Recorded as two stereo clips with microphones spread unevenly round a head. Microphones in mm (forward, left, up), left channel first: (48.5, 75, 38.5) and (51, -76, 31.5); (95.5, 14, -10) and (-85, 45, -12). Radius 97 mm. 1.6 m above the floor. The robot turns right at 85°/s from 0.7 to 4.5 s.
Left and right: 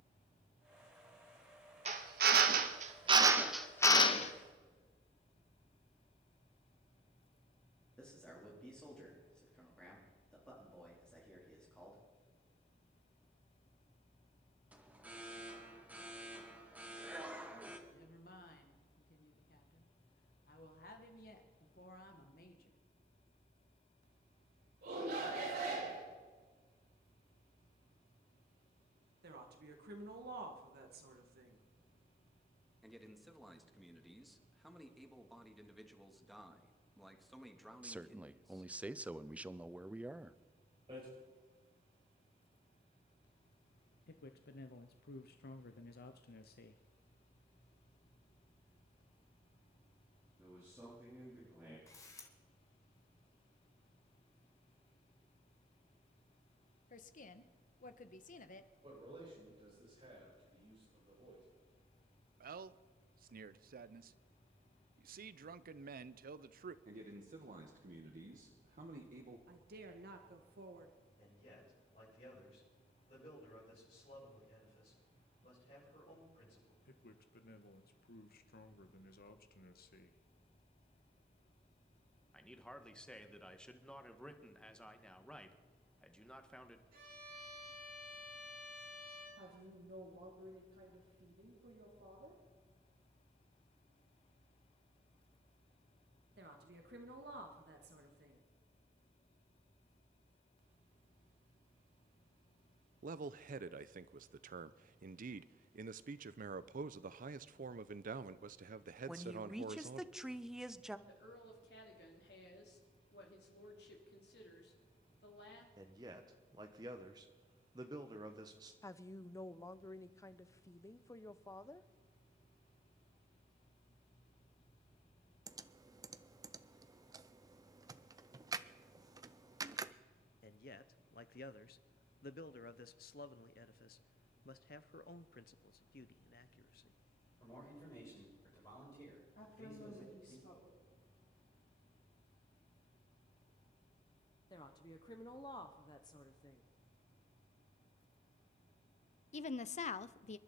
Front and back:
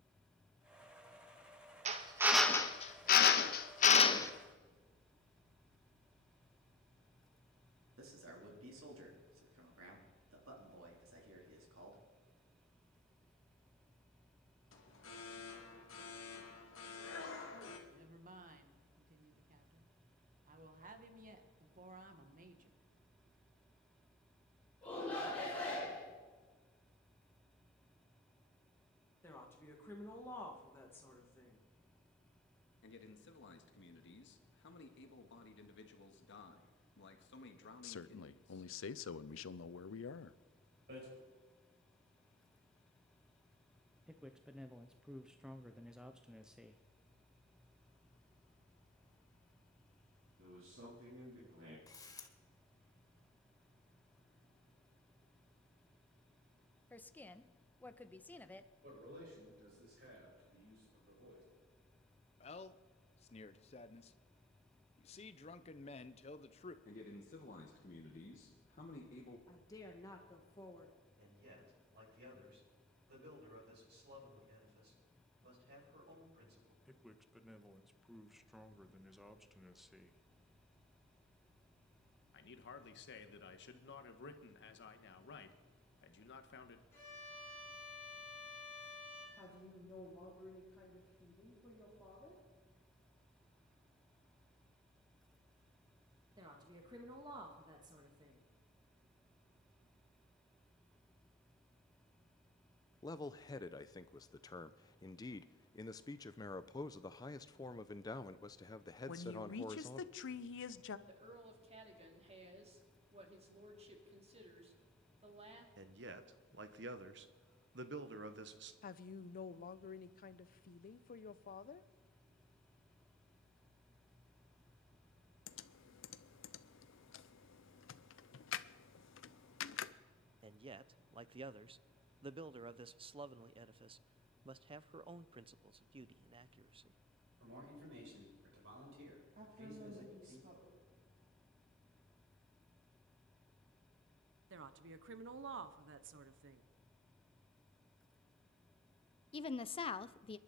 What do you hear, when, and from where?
1.9 s a drill: 145° right, 1.1 m; by 4.3 s 65° left, 1.1 m
8.0 s a man speaking: 175° left, 3.5 m
14.7 s an alarm: 10° right, 2.5 m
17.9 s a woman speaking: 130° left, 1.9 m
24.8 s a shout: 95° right, 8 m
29.2 s a woman speaking: 90° right, 2 m
32.8 s a man speaking: straight ahead, 1.9 m
37.8 s a man speaking: 10° right, 0.6 m
40.9 s hammering: 155° right, 4.5 m
44.1 s a man speaking: 85° left, 0.7 m
50.4 s a man speaking: 165° right, 4 m
51.9 s a camera shutter: 40° left, 1.5 m
56.9 s a woman speaking: 70° left, 1.0 m
58.8 s a man speaking: 150° right, 9.5 m
62.4 s a man speaking: 70° right, 0.7 m
66.8 s a man speaking: 60° right, 1.6 m
69.5 s a woman speaking: 80° right, 1.3 m
71.2 s a man speaking: 145° left, 8 m
76.8 s a man speaking: 80° left, 1.4 m
82.3 s a man speaking: 5° left, 1.6 m
86.9 s a violin: 85° right, 7 m
89.4 s a woman speaking: 95° right, 3.5 m
96.4 s a woman speaking: 120° right, 1.6 m
103.0 s a man speaking: 75° right, 0.6 m
109.1 s a woman speaking: straight ahead, 0.8 m
111.1 s a woman speaking: 115° left, 3 m
115.8 s a man speaking: 160° right, 1.1 m
118.8 s a woman speaking: 25° left, 0.6 m
125.5 s typing on a keyboard: 25° right, 0.6 m
130.4 s a man speaking: 115° left, 0.5 m
137.4 s a man speaking: 165° left, 7.5 m
139.3 s a woman speaking: 130° left, 9.5 m
144.5 s a woman speaking: 160° left, 0.8 m
149.3 s a woman speaking: 50° left, 0.6 m